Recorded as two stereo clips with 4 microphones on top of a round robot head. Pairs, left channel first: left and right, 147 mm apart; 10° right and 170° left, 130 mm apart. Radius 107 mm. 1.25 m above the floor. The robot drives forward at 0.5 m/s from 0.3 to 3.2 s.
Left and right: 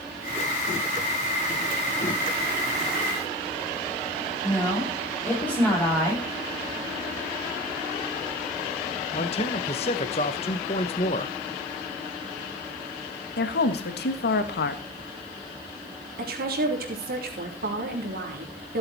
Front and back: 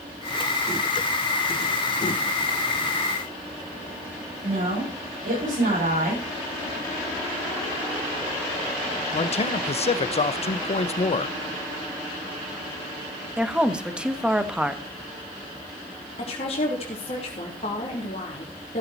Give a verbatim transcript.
No, it was not I. Montana Pacific's off two points more. Their homes were too far apart. A treasure which we search for far and wide.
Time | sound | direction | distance
4.4 | a woman speaking | 170° left | 9.5 m
9.1 | a man speaking | 35° left | 1.0 m
13.4 | a woman speaking | 90° left | 1.6 m
16.2 | a woman speaking | 60° right | 3 m